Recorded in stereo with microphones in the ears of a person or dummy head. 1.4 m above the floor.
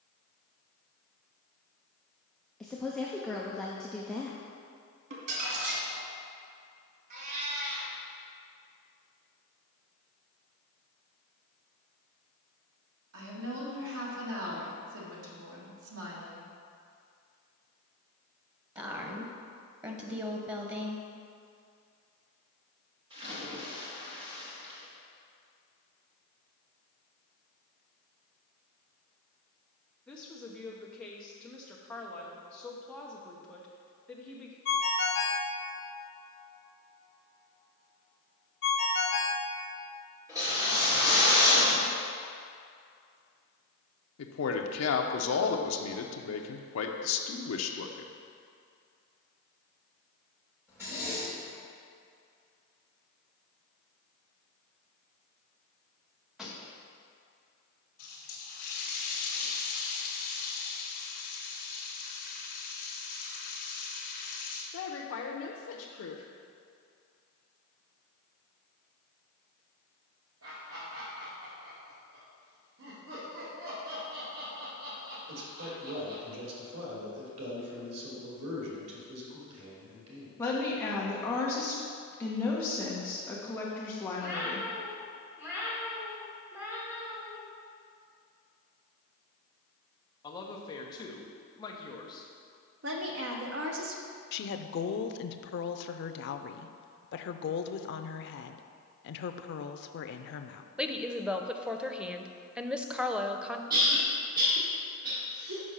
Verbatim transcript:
I suppose every girl would like to do that. "I have known her half an hour," said Winterbourne, smiling. "Darn," grunted the old beldame. This was a view of the case, to Mister Carlyle, so plausibly put, that he began A pointed cap was all that was needed to make him quite distinguished looking. "I require no such proof." It's quite right and justifiable they've gone from the simple aversion to physical pain and gain. Let me add that ours is in no sense a collector's library. A love affair, too, like yours. Let me add that ours is... She had gold and pearls for her dowry, but her gold was on her head, and her pearls were in her mouth. Lady Isabel put forth her hand, and Miss Carlyle con-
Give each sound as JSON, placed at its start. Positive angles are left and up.
{"t": 2.6, "sound": "a woman speaking", "side_deg": -5, "distance_m": 0.5}
{"t": 5.1, "sound": "crumpling", "side_deg": -60, "distance_m": 2.0}
{"t": 7.1, "sound": "a cat meowing", "side_deg": -50, "distance_m": 2.5}
{"t": 13.1, "sound": "a woman speaking", "side_deg": -85, "distance_m": 2.0}
{"t": 18.8, "sound": "a woman speaking", "side_deg": -20, "distance_m": 0.7}
{"t": 23.1, "sound": "a splash", "side_deg": -35, "distance_m": 1.2}
{"t": 30.1, "sound": "a woman speaking", "side_deg": 0, "distance_m": 1.0}
{"t": 34.6, "sound": "a ringtone", "side_deg": 75, "distance_m": 1.4}
{"t": 40.3, "sound": "a whoosh", "side_deg": -20, "distance_m": 2.0}
{"t": 44.2, "sound": "a man speaking", "side_deg": 70, "distance_m": 0.7}
{"t": 50.7, "sound": "a zipper", "side_deg": -15, "distance_m": 3.0}
{"t": 56.4, "sound": "a pop", "side_deg": -10, "distance_m": 1.2}
{"t": 58.0, "sound": "a running tap", "side_deg": 40, "distance_m": 1.5}
{"t": 64.7, "sound": "a woman speaking", "side_deg": 75, "distance_m": 0.8}
{"t": 70.4, "sound": "laughter", "side_deg": -80, "distance_m": 2.0}
{"t": 75.3, "sound": "a man speaking", "side_deg": -80, "distance_m": 3.0}
{"t": 80.4, "sound": "a woman speaking", "side_deg": 5, "distance_m": 1.3}
{"t": 84.2, "sound": "a cat meowing", "side_deg": -15, "distance_m": 1.7}
{"t": 90.2, "sound": "a man speaking", "side_deg": 15, "distance_m": 0.8}
{"t": 92.8, "sound": "a woman speaking", "side_deg": -70, "distance_m": 1.0}
{"t": 94.3, "sound": "a woman speaking", "side_deg": 65, "distance_m": 0.5}
{"t": 100.8, "sound": "a woman speaking", "side_deg": 0, "distance_m": 0.5}
{"t": 103.7, "sound": "a cough", "side_deg": -80, "distance_m": 2.0}